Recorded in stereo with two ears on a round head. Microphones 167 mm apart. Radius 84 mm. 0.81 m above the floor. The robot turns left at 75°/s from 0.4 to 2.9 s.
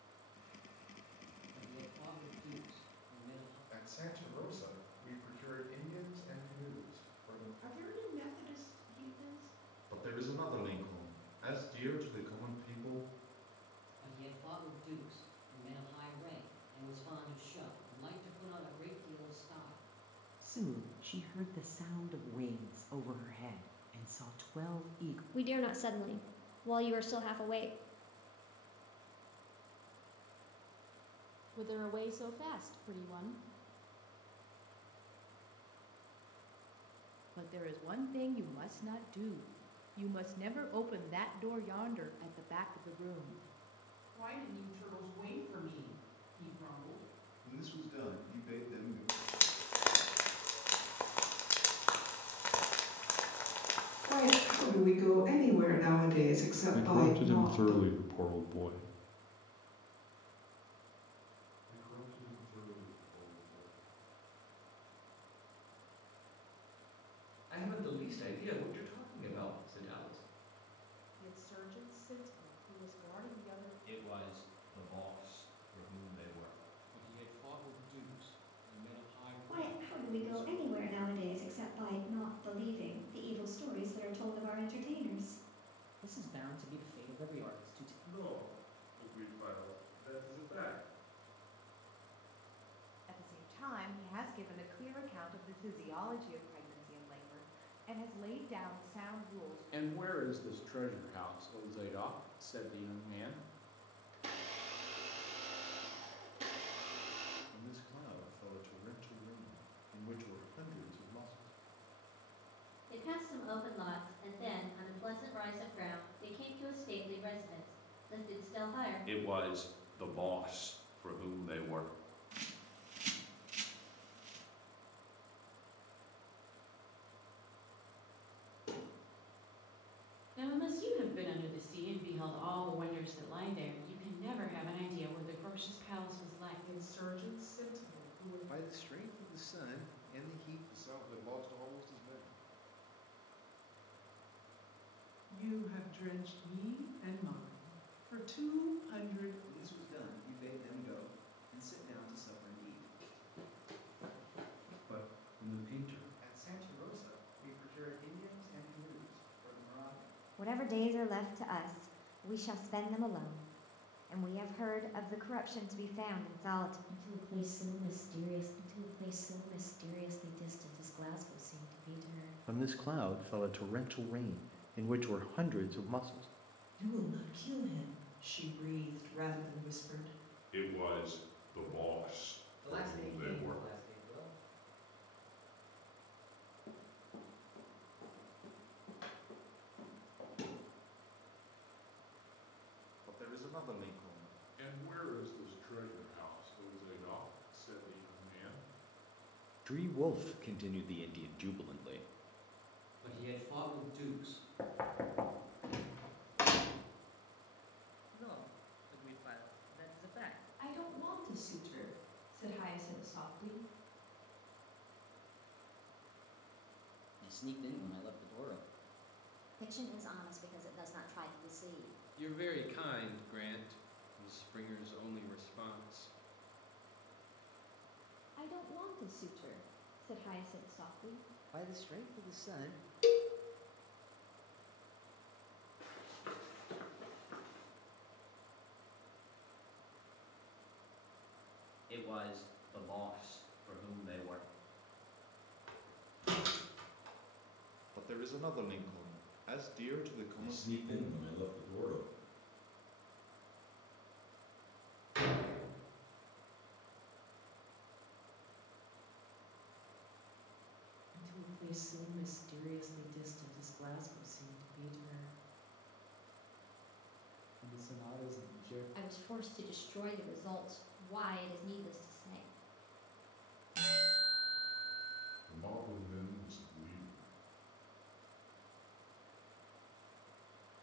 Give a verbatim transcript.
At Santa Rosa, we procured Indians and canoes for the. Are there any Methodist heathens? But there is another Lincoln, as dear to the common people. But he had fought with dukes and men of high rank, and was fond of show, and liked to put on a great deal of style. Soon she heard the sound of wings over her head, and saw twelve eagles. We dare not suddenly, while you are still half awake. Whither away so fast, pretty one? But there is one thing you must not do. You must never open that door yonder at the back of the room. Why didn't you turtles wait for me? He grumbled. When this was done, he bade them go. Why, how do we go anywhere nowadays except by knock? I corrupted him thoroughly, poor old boy. I corrupted him thoroughly, poor old boy. I haven't the least idea what you're talking about, said Alice. Yet Sergeant Sentinel, who was guarding the other... It was the boss for whom they work. But he had fought with dukes and men of high rank. Why, how do we go anywhere nowadays except by not believing the evil stories that are told of our entertainers? This is bound to be the fate of every artist who... T no, agreed Files. That is a fact. At the same time, he has given a clear account of the physiology of pregnancy and labor, and has laid down sound rules. And where is this treasure house, O Zadok? Said the young man. From this cloud fell a torrential rain, in which were hundreds of mussels. They passed some open lots, and then, on a pleasant rise of ground, they came to a stately residence, lifted still higher. It was the boss for whom they work. Now, unless you have been under the sea and beheld all the wonders that lie there, you can never have an idea what the Grocer's palace was like. And Sergeant Sentinel, who was... By the strength of the sun and the heat, the South had lost almost as many. You have drenched me and mine for two hundred... When this was done, he bade them go and sit down to supper and eat. But when the painter... At Santa Rosa, we procured Indians and canoes for the marauding. Whatever days are left to us, we shall spend them alone. And we have heard of the corruption to be found in solitude. Into a place so mysterious, into a place so mysteriously distant as Glasgow seemed to be to her. From this cloud fell a torrential rain, in which were hundreds of mussels. You will not kill him, she breathed rather than whispered. It was the boss. The last day came, the last day will. But there is another Lincoln. And where is this treasure house, O Zadok? Said the young man. Dree Wolf, continued the Indian jubilantly. But he had fought with dukes. No, agreed Files. That is a fact. I don't want a suitor, said Hyacinth softly. You sneaked in when I left the door open. Fiction is honest because it does not try to deceive. You're very kind, Grant, was Springer's only response. I don't want a suitor, said Hyacinth softly. By the strength of the sun... It was the boss for whom they work. But there is another Lincoln, as dear to the common... You sneaked in when I left the door open. Into a place so mysteriously distant as Glasgow seemed to be to her. And the sonatas in Egypt. I was forced to destroy the results. Why, it is needless to say. The mob of men was bleeding.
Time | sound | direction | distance
1.5 | a man speaking | 5° right | 1.3 m
3.7 | a man speaking | 50° left (ahead or behind) | 3.5 m
7.6 | a woman speaking | 40° right (ahead or behind) | 1.2 m
9.9 | a man speaking | 75° right (ahead or behind) | 2.5 m
14.0 | a man speaking | 35° right (ahead or behind) | 2.5 m
20.4 | a woman speaking | 10° right (ahead or behind) | 0.5 m
25.3 | a woman speaking | 30° left (ahead or behind) | 0.6 m
31.6 | a woman speaking | 25° right (ahead or behind) | 0.5 m
37.4 | a woman speaking | 45° right (ahead or behind) | 0.5 m
44.1 | a woman speaking | 40° right (ahead or behind) | 2.5 m
47.4 | a man speaking | 45° left (ahead or behind) | 3.5 m
49.1 | frying | 10° left (ahead or behind) | 0.5 m
54.1 | a woman speaking | 55° left (ahead or behind) | 3 m
56.7 | a man speaking | 25° left (ahead or behind) | 0.5 m
61.7 | a man speaking | 70° left (ahead or behind) | 3 m
67.5 | a man speaking | 70° left (ahead or behind) | 3 m
71.2 | a woman speaking | 40° left (ahead or behind) | 1.3 m
73.8 | a man speaking | 50° left (ahead or behind) | 4 m
76.9 | a man speaking | 30° right (ahead or behind) | 1.1 m
79.5 | a woman speaking | 40° right (ahead or behind) | 2 m
86.0 | a man speaking | 30° right (ahead or behind) | 0.7 m
88.0 | a man speaking | 60° left (ahead or behind) | 3 m
93.1 | a woman speaking | 5° right (ahead or behind) | 0.9 m
99.7 | a man speaking | 20° left (ahead or behind) | 1.0 m
104.1 | a blender | 35° right (ahead or behind) | 0.8 m
107.5 | a man speaking | 45° left (ahead or behind) | 1.3 m
112.9 | a woman speaking | 30° left (ahead or behind) | 1.9 m
119.1 | a man speaking | centre (ahead or behind) | 1.2 m
122.3 | a bird | 40° right (ahead or behind) | 0.7 m
128.7 | a thud | 60° left (ahead or behind) | 3 m
130.4 | a woman speaking | 10° right (ahead or behind) | 2 m
136.6 | a woman speaking | 80° left | 2.5 m
138.5 | a man speaking | 55° left (ahead or behind) | 0.9 m
140.7 | a man speaking | 30° right (ahead or behind) | 1.0 m
145.3 | a woman speaking | 70° left (ahead or behind) | 1.4 m
149.5 | a man speaking | 60° left (ahead or behind) | 1.5 m
153.0 | running footsteps | 10° left (ahead or behind) | 1.4 m
154.9 | a man speaking | 65° right (ahead or behind) | 1.6 m
156.2 | a man speaking | 45° right (ahead or behind) | 2.5 m
160.4 | a woman speaking | 15° left (ahead or behind) | 0.7 m
166.9 | a woman speaking | 25° right (ahead or behind) | 1.2 m
168.6 | a woman speaking | 45° right (ahead or behind) | 1.1 m
172.5 | a man speaking | 10° right (ahead or behind) | 0.5 m
176.8 | a woman speaking | 50° right (ahead or behind) | 3 m
180.5 | a man speaking | 70° left (ahead or behind) | 1.9 m
182.6 | a man speaking | 70° right (ahead or behind) | 2.5 m
186.7 | running footsteps | 55° left (ahead or behind) | 1.2 m
190.4 | a thud | 65° left (ahead or behind) | 3.5 m
193.1 | a man speaking | 15° right (ahead or behind) | 1.1 m
194.6 | a man speaking | 70° left (ahead or behind) | 1.8 m
199.7 | a man speaking | 5° right (ahead or behind) | 0.6 m
203.0 | a man speaking | 65° right (ahead or behind) | 2 m
204.6 | knocking | 15° left (ahead or behind) | 0.7 m
208.1 | a man speaking | 60° left (ahead or behind) | 0.8 m
210.6 | a woman speaking | 50° left (ahead or behind) | 3 m
217.2 | a man speaking | 25° left (ahead or behind) | 0.7 m
219.6 | a woman speaking | 15° right (ahead or behind) | 1.0 m
222.2 | a man speaking | 55° left (ahead or behind) | 1.1 m
228.4 | a woman speaking | 30° left (ahead or behind) | 0.6 m
231.5 | a man speaking | 20° right (ahead or behind) | 0.6 m
233.0 | a cowbell | 40° left (ahead or behind) | 0.7 m
235.8 | running footsteps | 75° left (ahead or behind) | 3 m
241.9 | a man speaking | 5° left (ahead or behind) | 1.8 m
245.7 | a door slam | 75° right (ahead or behind) | 1.2 m
247.9 | a man speaking | 40° right (ahead or behind) | 0.9 m
250.4 | a man speaking | 75° left (ahead or behind) | 3 m
255.2 | a door slam | 70° right (ahead or behind) | 1.6 m
261.1 | a woman speaking | 55° right (ahead or behind) | 1.5 m
267.6 | a man speaking | 15° left (ahead or behind) | 1.3 m
268.9 | a woman speaking | 25° left (ahead or behind) | 0.9 m
273.8 | a bell | 40° right (ahead or behind) | 0.6 m
275.5 | a man speaking | 45° left (ahead or behind) | 3.5 m